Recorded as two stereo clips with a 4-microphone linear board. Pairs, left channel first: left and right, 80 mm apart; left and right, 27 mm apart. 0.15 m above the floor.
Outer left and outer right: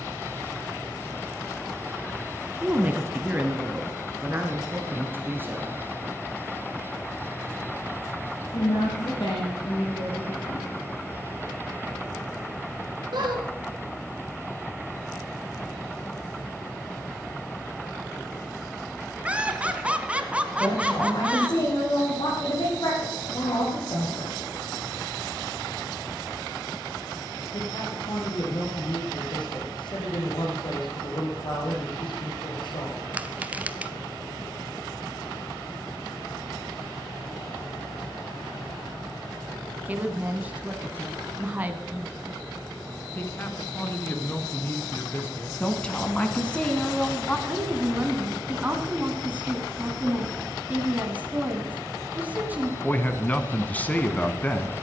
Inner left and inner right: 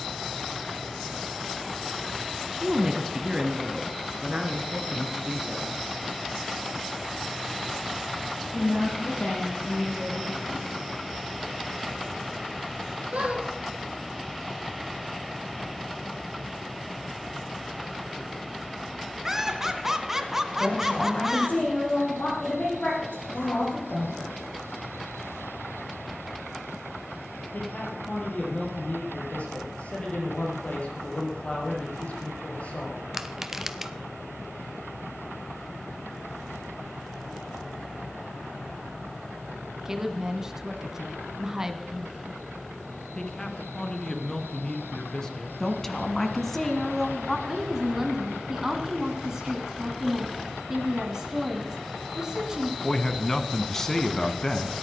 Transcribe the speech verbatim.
He will make us bigger in the world when I am helping to do so. And now for the day when you feel the come. We have quantity of milk and meat for the biscuit. Set it into one place with a little flour and a teaspoonful of salt. Caleb managed to articulate and hide beautifully. Take half the quantity of milk you need for your biscuit. Don't tell him I can see. No, no. While I live in London, he often walked the streets talking and thinking of a story. Researching. Boy had nothing to say about that.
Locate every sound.
2.6 s a woman speaking: 20° right (ahead or behind), 1.2 m; by 5.7 s 25° right (ahead or behind), 3 m
8.5 s a woman speaking: 75° left (ahead or behind), 7.5 m
13.1 s a squeak: 65° right (ahead or behind), 2.5 m
19.2 s laughter: 15° right (ahead or behind), 1.3 m
20.6 s a woman speaking: 65° left (ahead or behind), 8.5 m
27.5 s a man speaking: 70° left (ahead or behind), 5 m
33.1 s crushing: 20° right (ahead or behind), 0.7 m
39.9 s a woman speaking: 20° right (ahead or behind), 1.2 m
43.1 s a man speaking: 25° left (ahead or behind), 2 m
45.6 s a woman speaking: 15° left (ahead or behind), 1.4 m
47.5 s a woman speaking: 20° right (ahead or behind), 1.7 m
52.8 s a man speaking: 20° left (ahead or behind), 1.1 m